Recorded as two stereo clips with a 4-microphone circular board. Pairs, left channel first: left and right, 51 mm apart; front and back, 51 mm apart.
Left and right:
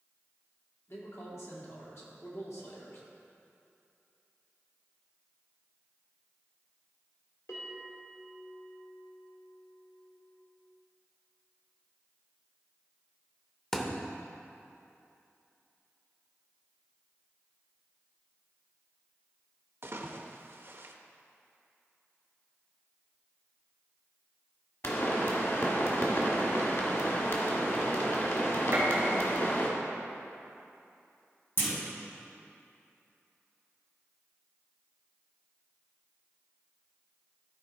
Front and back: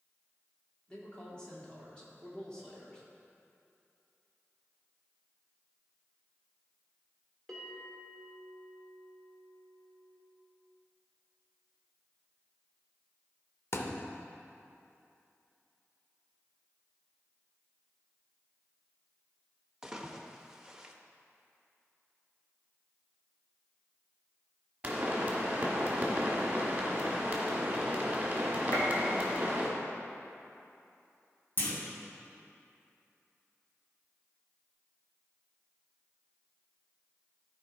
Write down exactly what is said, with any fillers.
They were called centaurs or bullslayers.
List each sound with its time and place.
0.9 s a man speaking: 70° left, 2 m
7.5 s a bell: 85° left, 2 m
13.7 s a thud: 15° left, 0.7 m
19.8 s a splash: 105° right, 0.6 m
24.8 s a pop: 115° left, 1.5 m
28.7 s a gunshot: 40° right, 2.5 m
31.6 s a clunk: 50° left, 1.3 m